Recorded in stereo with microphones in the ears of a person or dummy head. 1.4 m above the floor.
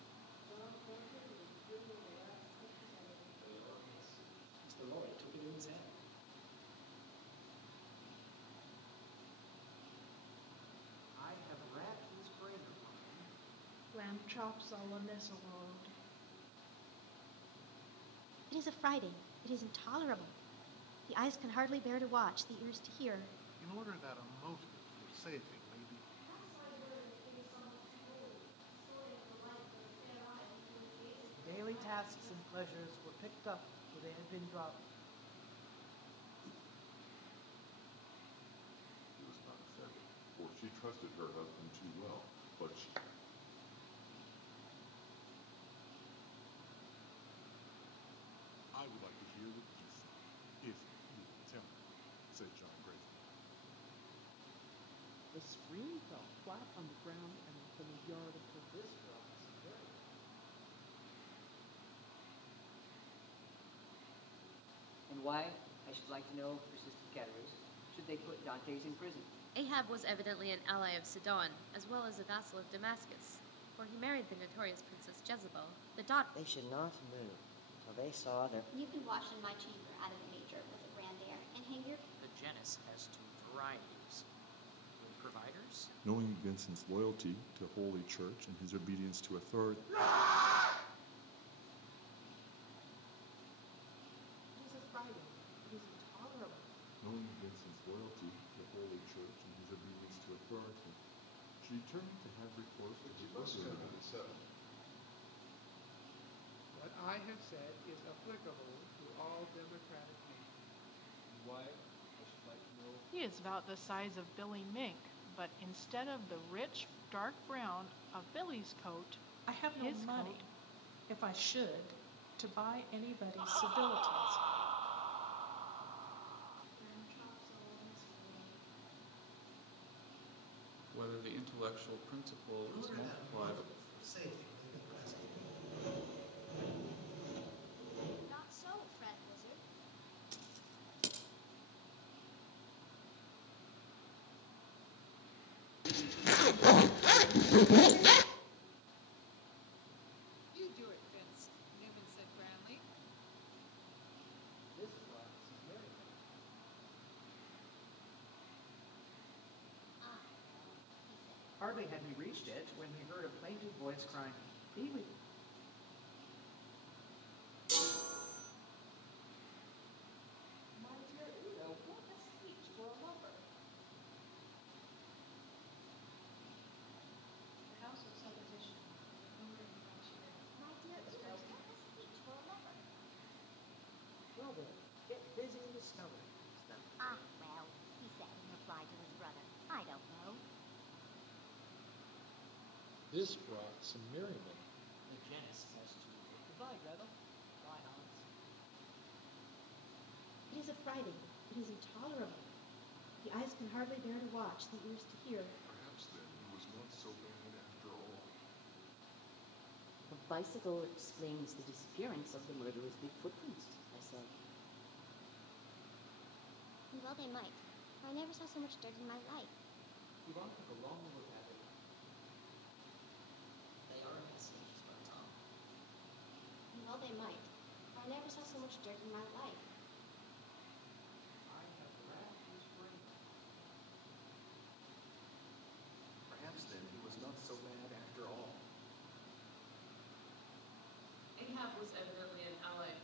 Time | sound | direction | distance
0.5 | a woman speaking | 25° left (ahead or behind) | 9 m
3.3 | a man speaking | 75° right (ahead or behind) | 8.5 m
4.6 | a man speaking | 70° right (ahead or behind) | 3.5 m
11.2 | a man speaking | 85° right | 3 m
13.9 | a woman speaking | 5° right (ahead or behind) | 2.5 m
18.5 | a woman speaking | 55° right (ahead or behind) | 0.5 m
23.6 | a man speaking | 10° right (ahead or behind) | 1.4 m
26.2 | a woman speaking | 45° right (ahead or behind) | 7 m
31.4 | a man speaking | 20° right (ahead or behind) | 1.5 m
36.4 | a whoosh | 85° right | 5 m
39.2 | a man speaking | 45° left (ahead or behind) | 1.9 m
43.0 | a clap | 15° right (ahead or behind) | 1.2 m
48.7 | a man speaking | 60° left (ahead or behind) | 1.1 m
55.3 | a woman speaking | 10° right (ahead or behind) | 0.8 m
58.7 | a man speaking | 20° left (ahead or behind) | 4 m
65.1 | a man speaking | 5° left (ahead or behind) | 2.5 m
69.5 | a woman speaking | 55° right (ahead or behind) | 0.5 m
76.3 | a man speaking | 30° left (ahead or behind) | 0.8 m
78.7 | a woman speaking | 30° right (ahead or behind) | 3 m
82.2 | a man speaking | 70° right (ahead or behind) | 1.0 m
86.0 | a man speaking | 65° right (ahead or behind) | 0.8 m
89.9 | a scream | 75° right (ahead or behind) | 1.5 m
94.6 | a woman speaking | 25° right (ahead or behind) | 3.5 m
97.0 | a man speaking | 70° left (ahead or behind) | 1.4 m
103.0 | a man speaking | 20° left (ahead or behind) | 5 m
106.8 | a man speaking | 45° left (ahead or behind) | 1.4 m
111.3 | a man speaking | 10° left (ahead or behind) | 3.5 m
113.1 | a woman speaking | centre (ahead or behind) | 0.7 m
119.5 | a woman speaking | 60° right (ahead or behind) | 1.3 m
123.4 | laughter | 35° right (ahead or behind) | 0.7 m
126.8 | a woman speaking | 60° right (ahead or behind) | 5 m
130.9 | a man speaking | 65° right (ahead or behind) | 2 m
132.6 | a man speaking | 75° right (ahead or behind) | 6 m
134.7 | sawing | 70° right (ahead or behind) | 5.5 m
138.2 | a woman speaking | 75° left (ahead or behind) | 1.6 m
140.3 | scissors | 40° right (ahead or behind) | 1.2 m
145.8 | a zipper | 45° left (ahead or behind) | 0.5 m
150.5 | a woman speaking | 85° left | 1.5 m
154.8 | a man speaking | 10° left (ahead or behind) | 2.5 m
160.0 | a woman speaking | 25° left (ahead or behind) | 6 m
161.6 | a man speaking | 5° left (ahead or behind) | 2 m
167.7 | a chime | 40° right (ahead or behind) | 4 m
170.7 | a woman speaking | 30° right (ahead or behind) | 4 m
177.7 | a woman speaking | 5° left (ahead or behind) | 8.5 m
180.5 | a woman speaking | 30° right (ahead or behind) | 1.6 m
184.4 | a man speaking | 10° left (ahead or behind) | 2.5 m
187.0 | a woman speaking | 20° right (ahead or behind) | 1.1 m
193.1 | a man speaking | 20° right (ahead or behind) | 1.3 m
195.1 | a man speaking | 65° right (ahead or behind) | 1.8 m
196.5 | a man speaking | 5° right (ahead or behind) | 1.2 m
200.5 | a woman speaking | 35° left (ahead or behind) | 1.3 m
205.7 | a man speaking | 5° right (ahead or behind) | 4.5 m
210.1 | a woman speaking | 10° left (ahead or behind) | 1.4 m
216.9 | a woman speaking | 25° left (ahead or behind) | 0.8 m
220.3 | a man speaking | 45° right (ahead or behind) | 2.5 m
223.8 | a man speaking | 90° right | 6 m
226.7 | a woman speaking | 35° left (ahead or behind) | 4 m
231.4 | a man speaking | 40° right (ahead or behind) | 9.5 m
236.3 | a man speaking | 20° right (ahead or behind) | 4.5 m
241.4 | a woman speaking | 75° right (ahead or behind) | 6.5 m